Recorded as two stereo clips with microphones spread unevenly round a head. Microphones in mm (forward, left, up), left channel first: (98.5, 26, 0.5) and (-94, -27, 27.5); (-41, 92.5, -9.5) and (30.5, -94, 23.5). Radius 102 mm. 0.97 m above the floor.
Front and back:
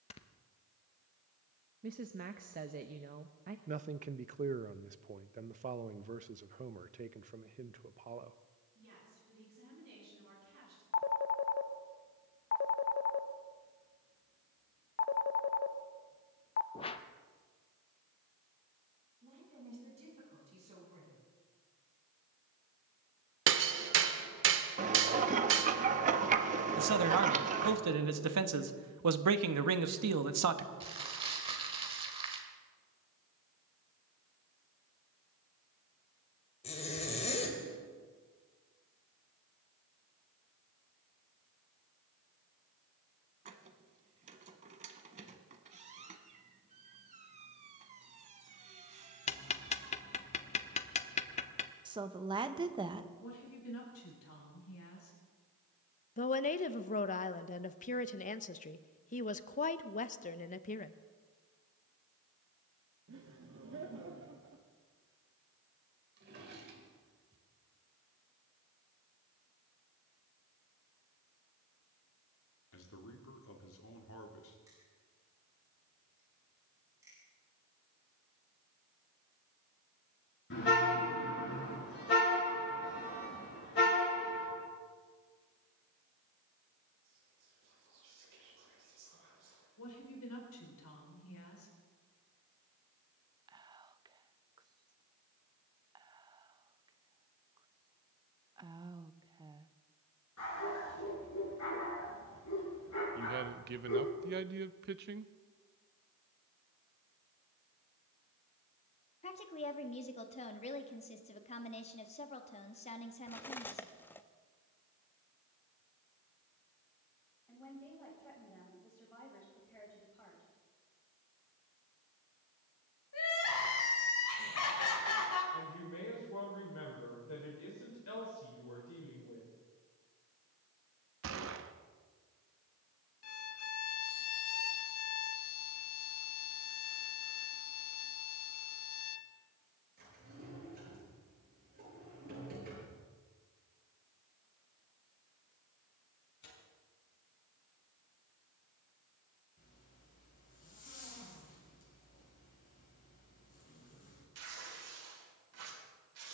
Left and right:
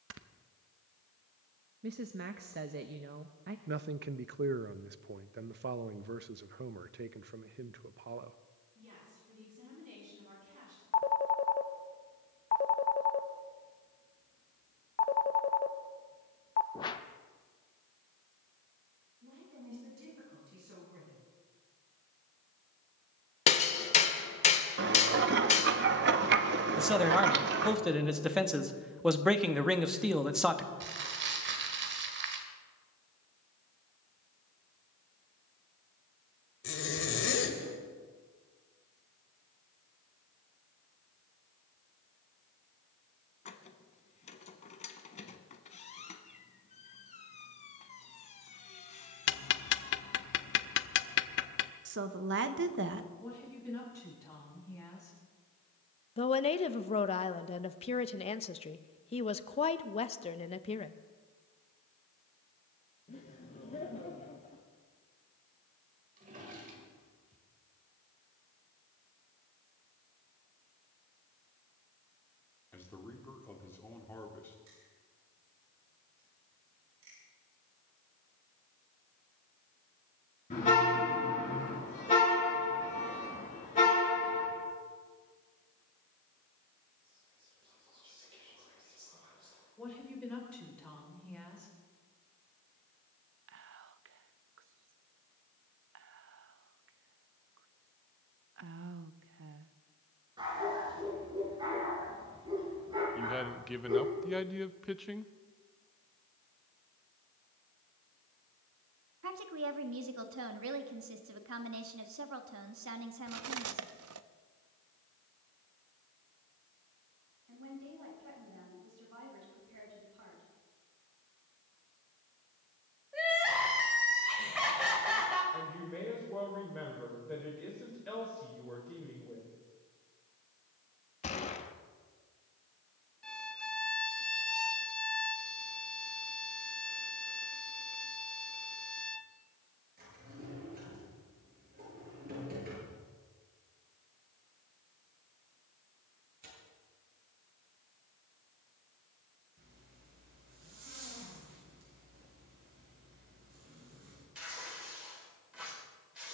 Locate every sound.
0.1 s snoring: 40° right, 0.6 m
1.8 s a woman speaking: 115° right, 0.6 m
3.7 s a man speaking: 110° right, 0.5 m
8.8 s a woman speaking: 125° right, 9.5 m
10.9 s a phone ringing: 55° left, 0.6 m
16.7 s a whoosh: 60° left, 0.7 m
19.2 s a woman speaking: 105° right, 7.5 m
23.5 s hammering: 170° left, 1.3 m
24.8 s dishes clattering: 110° right, 0.9 m
26.8 s a man speaking: 160° right, 1.0 m
30.8 s crumpling: 100° right, 1.8 m
36.6 s a zipper: 80° left, 1.8 m
43.5 s a squeak: 165° left, 1.1 m
49.3 s ticking: 75° left, 0.6 m
51.9 s a woman speaking: 95° right, 1.0 m
53.2 s a woman speaking: 35° left, 6.5 m
56.2 s a woman speaking: 60° left, 0.7 m
63.1 s laughter: 165° left, 1.5 m
66.2 s a drawer: 125° right, 3 m
72.7 s a man speaking: 30° left, 2.5 m
74.7 s crushing: 90° right, 8.5 m
80.5 s a car horn: 55° left, 8 m
87.0 s whispering: 135° right, 5 m
89.8 s a woman speaking: 25° left, 4.5 m
93.5 s whispering: 90° right, 0.6 m
100.4 s a dog barking: straight ahead, 5 m
103.2 s a man speaking: 170° right, 0.6 m
109.2 s a woman speaking: 45° right, 1.3 m
113.3 s cutlery clinking: 65° right, 0.6 m
117.5 s a woman speaking: 65° right, 6 m
123.1 s crying: 15° left, 3 m
125.5 s a woman speaking: 25° left, 3.5 m
131.2 s a gunshot: 165° left, 1.0 m
133.2 s a violin: 20° left, 0.5 m
140.0 s a drawer: 115° right, 10 m
146.4 s tearing paper: 25° right, 5 m
149.6 s a zipper: 35° right, 5 m
154.3 s tearing paper: 155° right, 4.5 m